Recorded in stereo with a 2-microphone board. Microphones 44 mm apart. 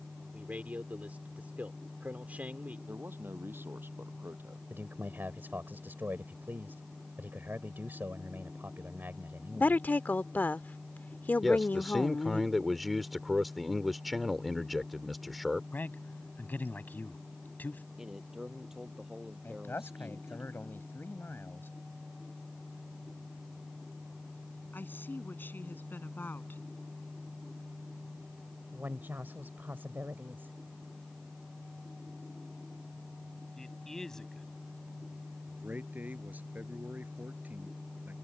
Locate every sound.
0.3 s a man speaking: 40° right (ahead or behind)
2.9 s a man speaking: 60° right (ahead or behind)
4.7 s a man speaking: 50° right (ahead or behind)
9.6 s a woman speaking: 45° left (ahead or behind)
11.4 s a man speaking: 5° right (ahead or behind)
15.7 s a man speaking: 45° left (ahead or behind)
18.0 s a man speaking: 15° right (ahead or behind)
19.4 s a man speaking: 55° left (ahead or behind)
24.7 s a woman speaking: 50° left (ahead or behind)
28.7 s a woman speaking: 50° right (ahead or behind)
33.6 s a man speaking: 15° left (ahead or behind)
35.5 s a man speaking: 45° right (ahead or behind)